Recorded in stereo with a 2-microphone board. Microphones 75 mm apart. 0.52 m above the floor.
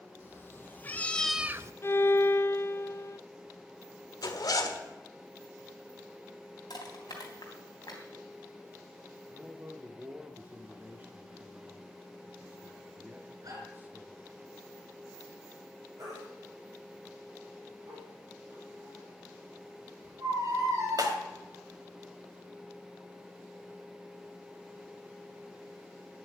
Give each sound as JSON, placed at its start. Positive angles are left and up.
{"t": 0.2, "sound": "a cat meowing", "side_deg": 30, "distance_m": 2.0}
{"t": 1.8, "sound": "a violin", "side_deg": 35, "distance_m": 0.5}
{"t": 4.2, "sound": "a zipper", "side_deg": 55, "distance_m": 1.4}
{"t": 6.7, "sound": "crushing", "side_deg": 60, "distance_m": 3.0}
{"t": 9.3, "sound": "a man speaking", "side_deg": -25, "distance_m": 1.0}
{"t": 13.4, "sound": "a shout", "side_deg": -50, "distance_m": 6.5}
{"t": 16.0, "sound": "a baby crying", "side_deg": -45, "distance_m": 7.0}
{"t": 21.0, "sound": "breaking glass", "side_deg": -55, "distance_m": 1.6}